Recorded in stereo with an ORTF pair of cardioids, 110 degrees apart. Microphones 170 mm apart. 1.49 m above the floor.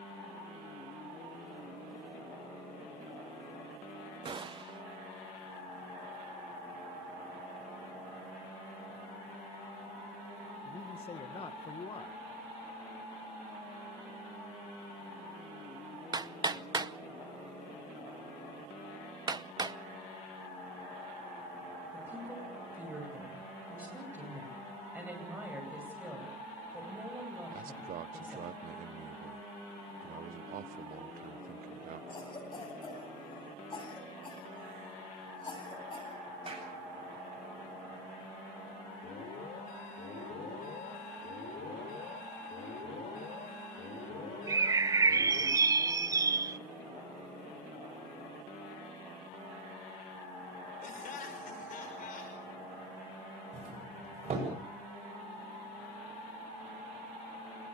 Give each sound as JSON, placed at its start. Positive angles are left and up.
{"t": 4.2, "sound": "a gunshot", "azimuth_deg": -30, "distance_m": 0.8}
{"t": 10.7, "sound": "a man speaking", "azimuth_deg": 35, "distance_m": 1.8}
{"t": 16.1, "sound": "hammering", "azimuth_deg": -25, "distance_m": 0.8}
{"t": 21.9, "sound": "a woman speaking", "azimuth_deg": -10, "distance_m": 9.5}
{"t": 27.5, "sound": "a man speaking", "azimuth_deg": -60, "distance_m": 1.2}
{"t": 32.1, "sound": "a cough", "azimuth_deg": 30, "distance_m": 10.0}
{"t": 36.5, "sound": "a clap", "azimuth_deg": -35, "distance_m": 9.0}
{"t": 39.0, "sound": "an alarm", "azimuth_deg": 55, "distance_m": 6.5}
{"t": 44.5, "sound": "a bird", "azimuth_deg": -20, "distance_m": 0.7}
{"t": 50.8, "sound": "laughter", "azimuth_deg": 55, "distance_m": 5.5}
{"t": 53.5, "sound": "a doorbell", "azimuth_deg": -40, "distance_m": 10.0}